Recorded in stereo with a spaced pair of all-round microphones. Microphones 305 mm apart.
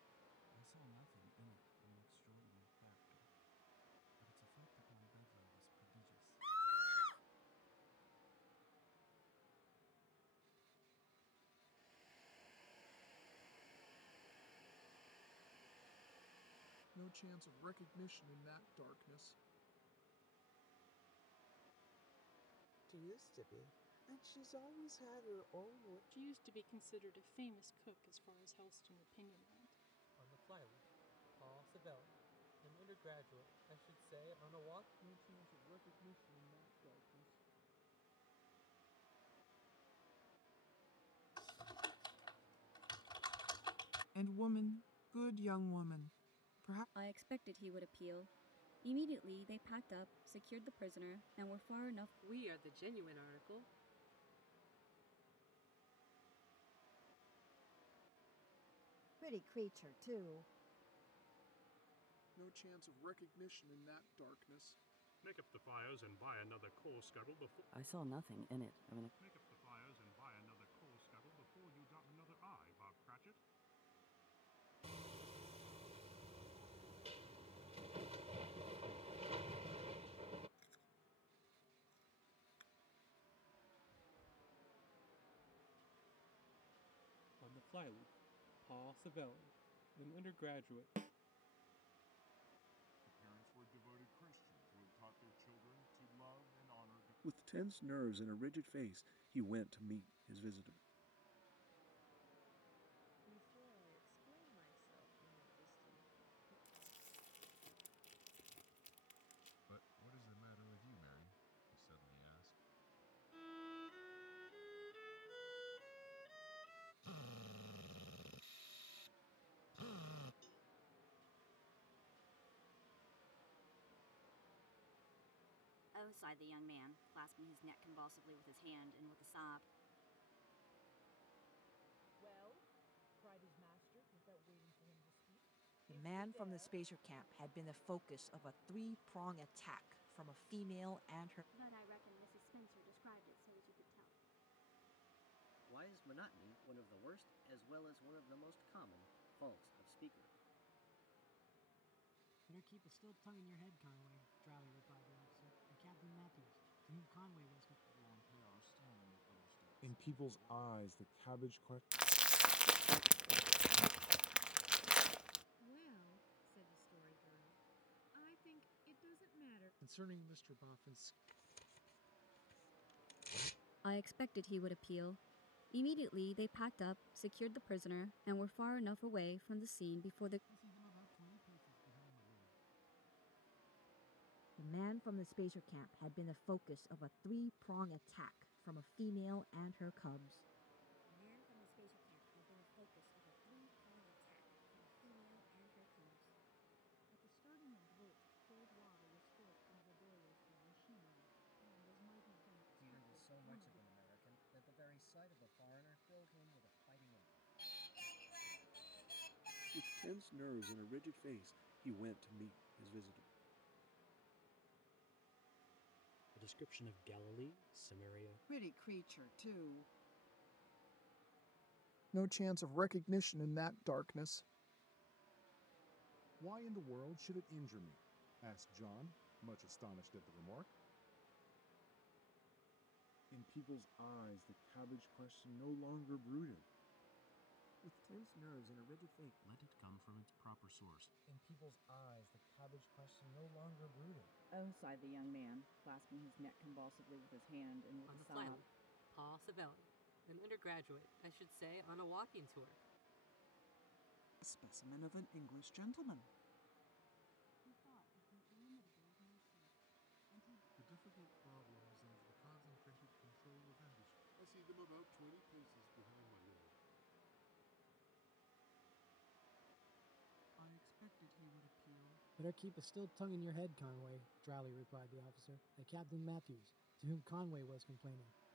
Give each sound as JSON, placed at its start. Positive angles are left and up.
{"t": 0.5, "sound": "a man speaking", "side_deg": -70}
{"t": 6.4, "sound": "a scream", "side_deg": 40}
{"t": 11.7, "sound": "a hair dryer", "side_deg": 0}
{"t": 16.9, "sound": "a woman speaking", "side_deg": 50}
{"t": 22.9, "sound": "a woman speaking", "side_deg": 10}
{"t": 26.1, "sound": "a woman speaking", "side_deg": 25}
{"t": 30.2, "sound": "a man speaking", "side_deg": -15}
{"t": 35.0, "sound": "a woman speaking", "side_deg": -15}
{"t": 41.4, "sound": "typing on a keyboard", "side_deg": 15}
{"t": 44.1, "sound": "a woman speaking", "side_deg": 60}
{"t": 47.0, "sound": "a woman speaking", "side_deg": -35}
{"t": 52.2, "sound": "a woman speaking", "side_deg": -45}
{"t": 59.2, "sound": "a woman speaking", "side_deg": -10}
{"t": 62.4, "sound": "a woman speaking", "side_deg": 45}
{"t": 65.2, "sound": "a man speaking", "side_deg": 55}
{"t": 67.7, "sound": "a man speaking", "side_deg": -5}
{"t": 69.2, "sound": "a man speaking", "side_deg": -5}
{"t": 74.8, "sound": "hammering", "side_deg": -20}
{"t": 80.6, "sound": "chewing", "side_deg": 65}
{"t": 87.4, "sound": "a man speaking", "side_deg": 25}
{"t": 91.0, "sound": "a snare drum", "side_deg": -25}
{"t": 93.1, "sound": "a man speaking", "side_deg": -10}
{"t": 97.2, "sound": "a man speaking", "side_deg": -35}
{"t": 103.3, "sound": "a woman speaking", "side_deg": -10}
{"t": 106.7, "sound": "crumpling", "side_deg": 25}
{"t": 109.7, "sound": "a man speaking", "side_deg": 65}
{"t": 113.3, "sound": "a violin", "side_deg": 0}
{"t": 117.0, "sound": "a drill", "side_deg": 55}
{"t": 120.4, "sound": "a cowbell", "side_deg": 55}
{"t": 125.9, "sound": "a woman speaking", "side_deg": -70}
{"t": 132.2, "sound": "a woman speaking", "side_deg": -5}
{"t": 135.9, "sound": "a woman speaking", "side_deg": 0}
{"t": 141.5, "sound": "a woman speaking", "side_deg": -60}
{"t": 145.7, "sound": "a man speaking", "side_deg": 50}
{"t": 152.5, "sound": "a man speaking", "side_deg": 0}
{"t": 157.9, "sound": "a man speaking", "side_deg": 15}
{"t": 159.8, "sound": "a man speaking", "side_deg": 20}
{"t": 161.9, "sound": "crumpling", "side_deg": -5}
{"t": 165.6, "sound": "a woman speaking", "side_deg": 25}
{"t": 169.8, "sound": "a man speaking", "side_deg": -45}
{"t": 171.3, "sound": "tearing paper", "side_deg": 30}
{"t": 173.8, "sound": "a woman speaking", "side_deg": 40}
{"t": 180.5, "sound": "a man speaking", "side_deg": 65}
{"t": 184.6, "sound": "a woman speaking", "side_deg": 40}
{"t": 191.1, "sound": "a woman speaking", "side_deg": -35}
{"t": 197.1, "sound": "a woman speaking", "side_deg": 15}
{"t": 202.8, "sound": "a man speaking", "side_deg": 30}
{"t": 207.6, "sound": "singing", "side_deg": 30}
{"t": 209.7, "sound": "a man speaking", "side_deg": -30}
{"t": 216.3, "sound": "a man speaking", "side_deg": 25}
{"t": 218.5, "sound": "a woman speaking", "side_deg": 60}
{"t": 222.1, "sound": "a woman speaking", "side_deg": 10}
{"t": 226.4, "sound": "a man speaking", "side_deg": -10}
{"t": 233.3, "sound": "a man speaking", "side_deg": 40}
{"t": 237.8, "sound": "a man speaking", "side_deg": 10}
{"t": 239.4, "sound": "a man speaking", "side_deg": 60}
{"t": 241.3, "sound": "a man speaking", "side_deg": 15}
{"t": 244.5, "sound": "a woman speaking", "side_deg": -30}
{"t": 248.1, "sound": "a man speaking", "side_deg": -70}
{"t": 254.4, "sound": "a woman speaking", "side_deg": 75}
{"t": 257.6, "sound": "a woman speaking", "side_deg": 10}
{"t": 260.8, "sound": "a man speaking", "side_deg": 0}
{"t": 264.4, "sound": "a man speaking", "side_deg": -80}
{"t": 270.6, "sound": "a woman speaking", "side_deg": -50}
{"t": 272.4, "sound": "a man speaking", "side_deg": -15}